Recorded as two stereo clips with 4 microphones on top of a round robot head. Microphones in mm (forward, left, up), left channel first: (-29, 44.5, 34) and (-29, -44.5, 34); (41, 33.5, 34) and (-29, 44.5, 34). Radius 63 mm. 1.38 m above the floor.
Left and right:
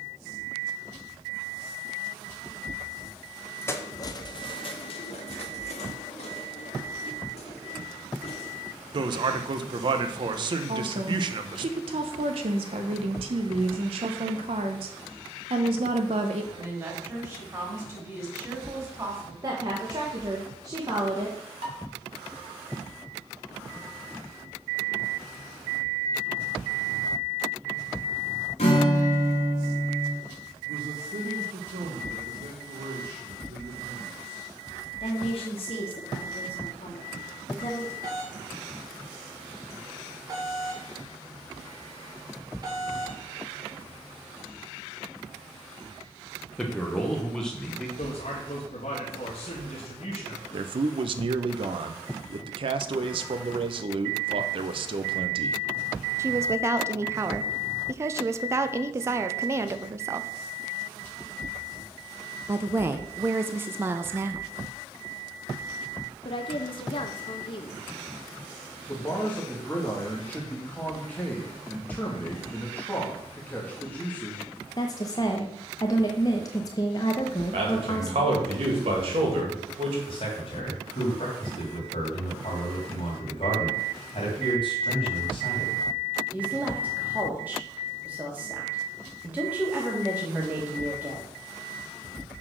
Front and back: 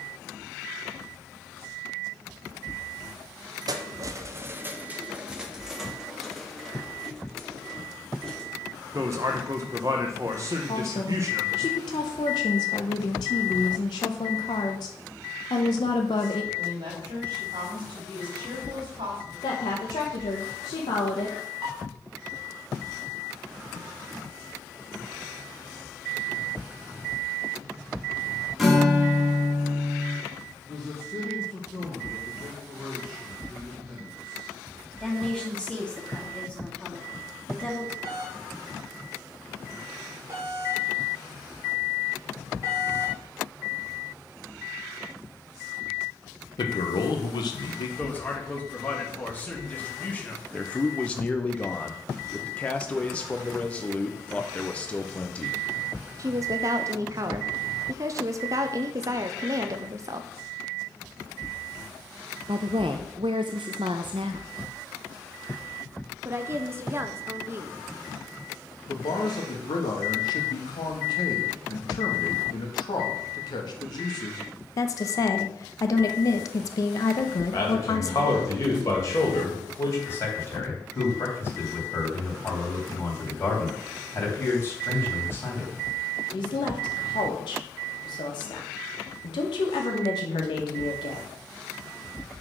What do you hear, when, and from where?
3.6 s keys jangling: 155° left, 0.8 m; by 8.5 s 70° left, 2.5 m
8.9 s a man speaking: 125° right, 0.9 m
10.7 s a woman speaking: 55° right, 0.8 m
16.5 s a woman speaking: 145° right, 4 m
19.4 s a woman speaking: 35° right, 1.5 m
21.6 s dishes clattering: 105° right, 3.5 m
28.6 s a guitar: 85° left, 1.8 m
30.7 s a man speaking: 100° right, 1.6 m
35.0 s a woman speaking: 70° left, 2.5 m
38.0 s a doorbell: 130° right, 2 m
46.6 s a man speaking: 5° left, 1.3 m
48.0 s a man speaking: 60° left, 1.6 m
50.5 s a man speaking: 80° right, 0.7 m
56.2 s a woman speaking: 145° right, 0.7 m
62.5 s a woman speaking: 150° right, 0.5 m
66.2 s a woman speaking: 115° left, 0.7 m
68.9 s a man speaking: 10° left, 1.7 m
74.8 s a woman speaking: 30° left, 0.9 m
77.5 s a man speaking: 65° right, 2 m
80.1 s a man speaking: 45° left, 3 m
86.3 s a woman speaking: 15° right, 1.9 m